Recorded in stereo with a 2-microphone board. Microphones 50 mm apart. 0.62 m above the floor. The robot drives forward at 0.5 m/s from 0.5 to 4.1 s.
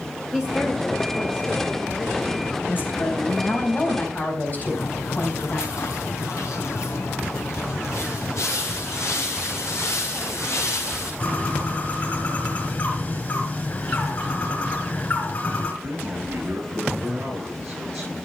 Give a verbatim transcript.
He started with twenty-two. Yes, but now I know my power goes to twenty-two.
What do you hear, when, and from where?
0.3 s a woman speaking: 15° left (ahead or behind), 2 m; by 2.4 s 25° left (ahead or behind), 1.3 m
2.7 s a woman speaking: 45° left (ahead or behind), 4 m; by 5.6 s 35° left (ahead or behind), 4.5 m
4.6 s footsteps: 70° left (ahead or behind), 1.8 m
11.2 s a bird: 35° left (ahead or behind), 3 m
15.8 s a man speaking: 35° right (ahead or behind), 8.5 m